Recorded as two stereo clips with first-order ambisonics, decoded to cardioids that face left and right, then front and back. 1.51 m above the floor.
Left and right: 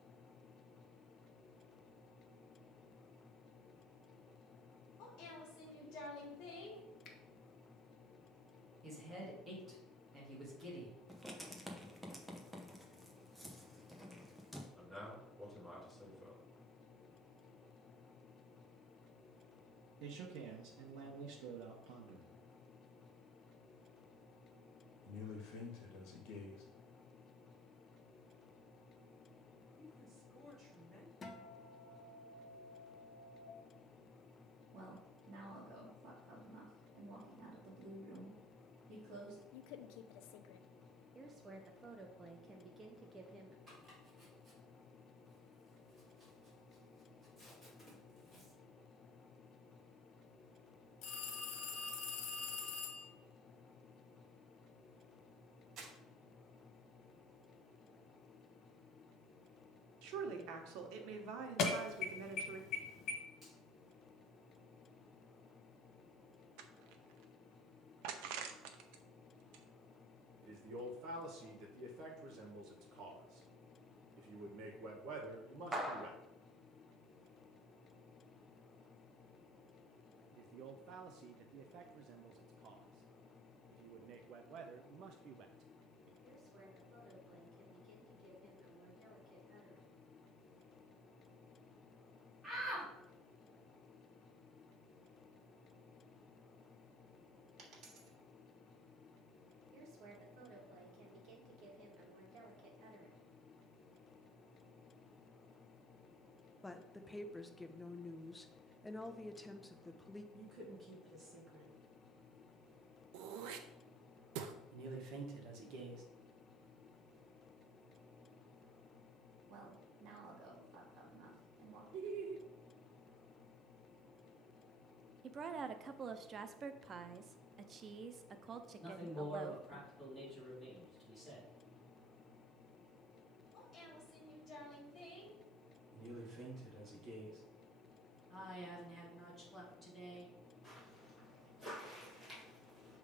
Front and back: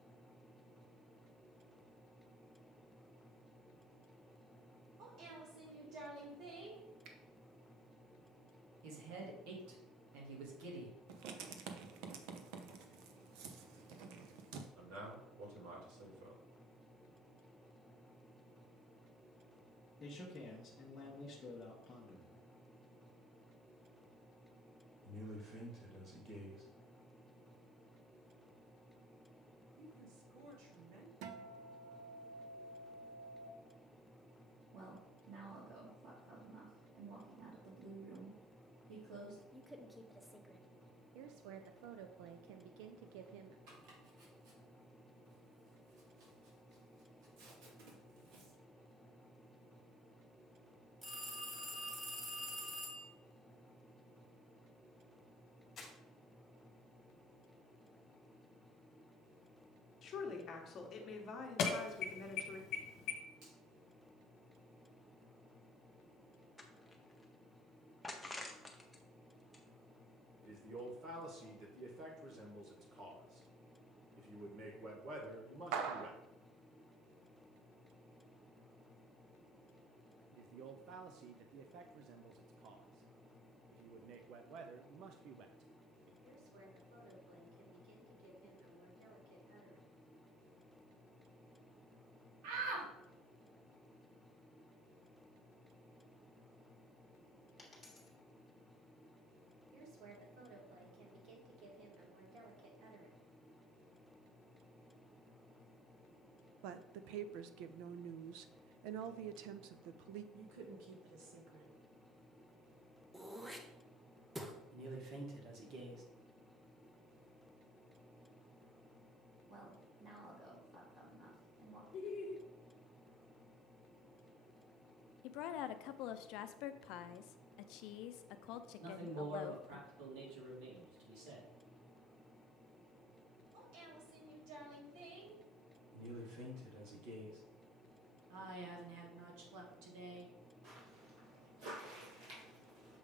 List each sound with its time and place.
5.0 s a woman speaking: 135° left, 1.3 m
7.0 s a finger snap: 140° left, 0.9 m
8.8 s a man speaking: 160° right, 2 m
11.1 s writing: 175° right, 0.8 m
14.8 s a man speaking: 175° right, 2.5 m
20.0 s a man speaking: 75° right, 1.0 m
25.0 s a man speaking: 120° left, 1.7 m
29.8 s a woman speaking: 170° right, 2 m
31.2 s a guitar: 160° left, 0.7 m
34.7 s a woman speaking: 140° right, 1.9 m
39.5 s a woman speaking: 90° left, 0.7 m
41.1 s a woman speaking: 165° right, 0.5 m
43.7 s chopping: 165° right, 3 m
47.4 s tape being pulled: 175° left, 2.5 m
51.0 s a phone ringing: 110° left, 1.7 m
55.8 s crumpling: 55° right, 1.7 m
60.0 s a woman speaking: 60° right, 1.2 m
61.6 s an alarm: 45° left, 1.0 m
63.4 s a finger snap: 175° right, 4 m
66.6 s crushing: 85° right, 0.7 m
70.4 s a man speaking: 125° right, 1.8 m
75.7 s a clap: 175° right, 0.8 m
80.3 s a man speaking: 135° right, 0.5 m
86.2 s a woman speaking: 160° right, 4 m
92.4 s a shout: 175° right, 2 m
97.6 s a dropped coin: 80° right, 1.4 m
99.7 s a woman speaking: 135° right, 1.9 m
106.6 s a woman speaking: 175° left, 0.6 m
110.3 s a woman speaking: 165° right, 1.8 m
113.1 s throat clearing: 100° right, 0.7 m
114.7 s a man speaking: 125° right, 1.6 m
119.5 s a woman speaking: 130° right, 2.0 m
121.9 s laughter: 65° right, 1.2 m
125.2 s a woman speaking: 25° right, 0.5 m
128.8 s a man speaking: 175° right, 3.5 m
133.5 s a woman speaking: 160° left, 3 m
135.9 s a man speaking: 150° right, 4 m
138.3 s a woman speaking: straight behind, 2.5 m
140.6 s footsteps: 175° left, 3.5 m; by 142.9 s 165° right, 3.5 m